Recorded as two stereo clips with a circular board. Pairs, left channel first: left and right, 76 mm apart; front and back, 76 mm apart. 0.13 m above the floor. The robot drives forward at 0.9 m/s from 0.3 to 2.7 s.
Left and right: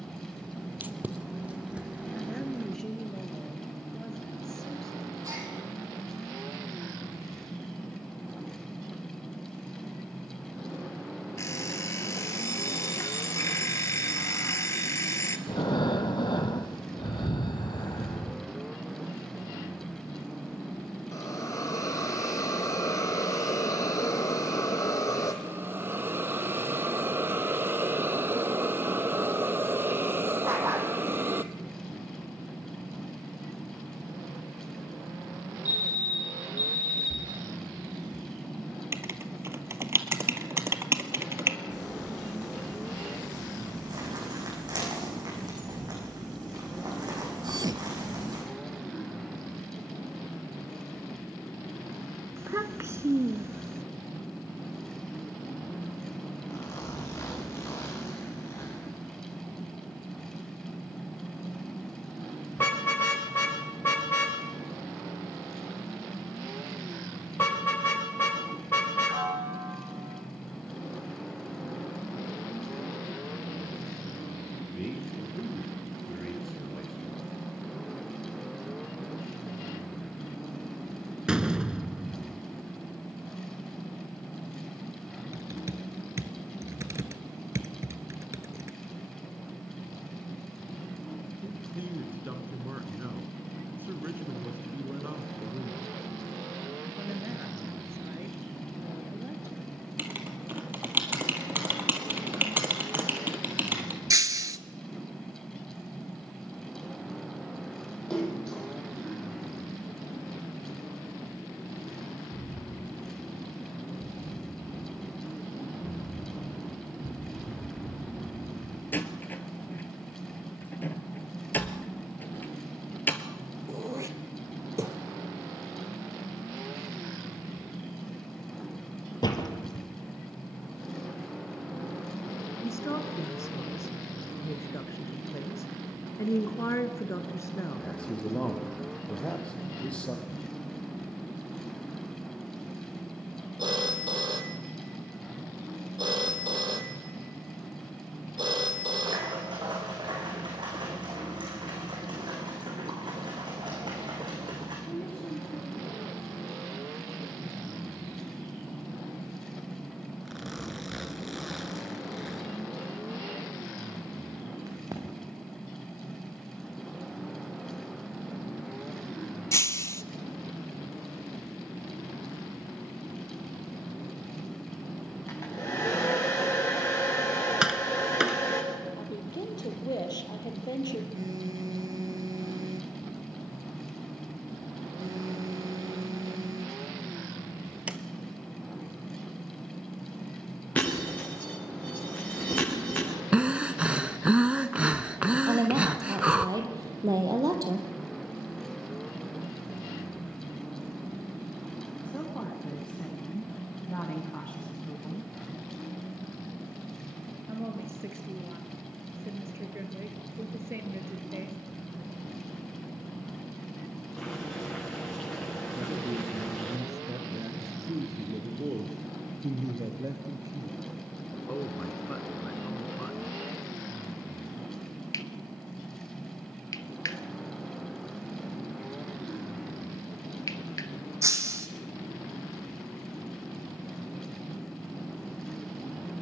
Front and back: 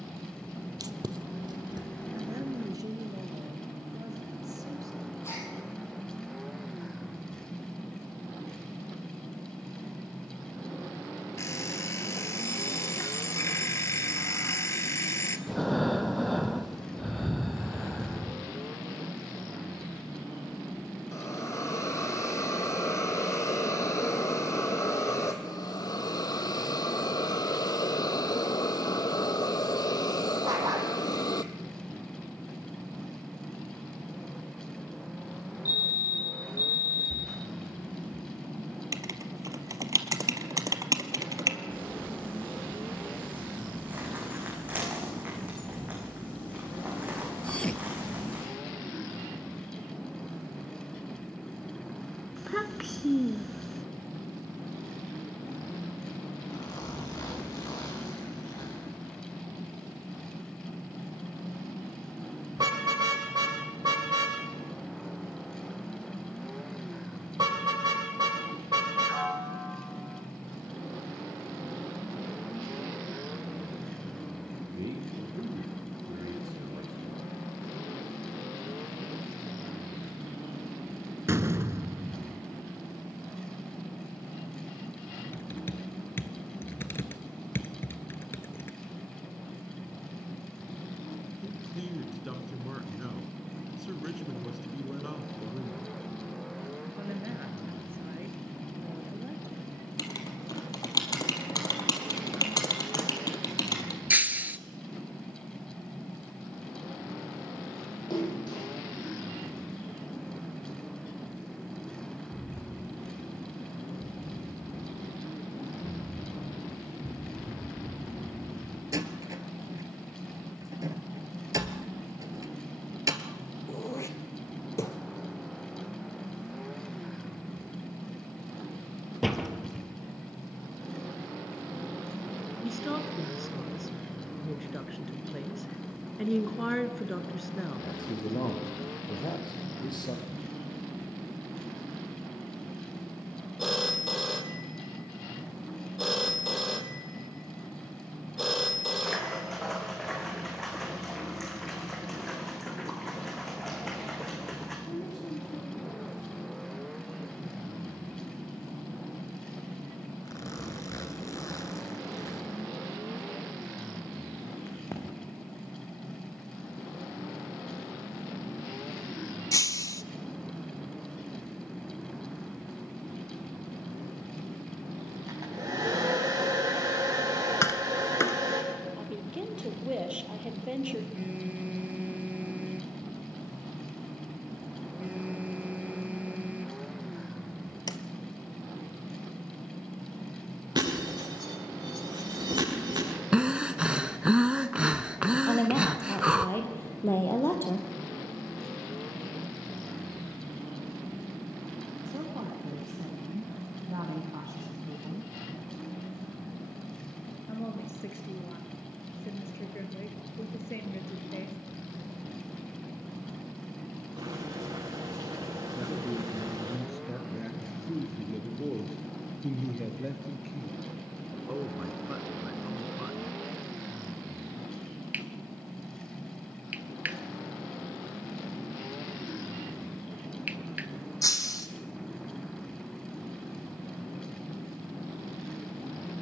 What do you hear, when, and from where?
0.8 s tape being pulled: 150° right, 1.1 m; by 1.9 s 165° right, 2 m
2.1 s a woman speaking: 170° left, 2 m
5.2 s a gasp: 50° right, 5.5 m
11.4 s an alarm clock: 45° left, 1.3 m
15.5 s breathing: 90° left, 1.7 m
21.1 s a hiss: 50° left, 2 m
25.4 s a hiss: 30° right, 0.9 m
30.4 s a dog barking: 145° right, 2.5 m
35.6 s a fire alarm: 25° right, 3.5 m
37.1 s footsteps: 60° right, 0.5 m; by 39.8 s 115° right, 4 m
38.9 s writing: 140° right, 1.1 m
41.7 s crumpling: 110° right, 9.5 m
47.4 s a thud: 75° right, 1.2 m
52.4 s a child speaking: 85° right, 0.7 m
56.5 s a zipper: 35° left, 9.5 m
62.5 s a car horn: 150° left, 8 m
69.1 s a piano: 70° right, 6 m
74.7 s a man speaking: 175° left, 2.5 m
81.3 s a door slam: 160° right, 1.0 m
85.3 s typing on a keyboard: 50° right, 1.0 m
91.4 s a man speaking: 100° right, 1.7 m
97.0 s a woman speaking: 130° right, 1.7 m
100.0 s writing: 25° right, 2 m
104.1 s breaking glass: 115° right, 0.7 m
108.1 s a splash: 10° left, 6 m
112.3 s an explosion: 70° left, 3.5 m
118.9 s a door slam: 155° left, 1.4 m
123.7 s throat clearing: 45° right, 1.9 m
129.2 s a door slam: 90° left, 2.5 m
132.6 s a woman speaking: 90° left, 1.5 m
137.8 s a man speaking: 15° left, 3.5 m
143.6 s a phone ringing: 90° right, 2.5 m
149.0 s a splash: 85° right, 5 m
154.9 s a woman speaking: 30° left, 3.5 m
160.2 s a zipper: straight ahead, 1.5 m
164.7 s a crack: 50° right, 5 m
169.5 s breaking glass: 40° left, 0.7 m
175.3 s a hair dryer: 145° left, 7.5 m
177.6 s tapping: 15° right, 1.0 m
179.0 s a woman speaking: 105° left, 3 m
181.1 s a phone buzzing: 110° right, 0.8 m
187.9 s a sliding door: 20° right, 1.0 m
190.8 s breaking glass: 160° left, 8 m
193.3 s breathing: 130° right, 1.1 m
195.5 s a woman speaking: 55° right, 3.5 m
202.0 s a woman speaking: 160° left, 9.5 m
207.5 s a woman speaking: 45° right, 2.5 m
214.2 s boiling: 175° left, 8.5 m
215.8 s a man speaking: 90° right, 2.5 m
221.5 s a man speaking: 135° left, 1.3 m
225.1 s cutlery clinking: 120° left, 1.2 m
231.2 s breaking glass: 40° right, 1.5 m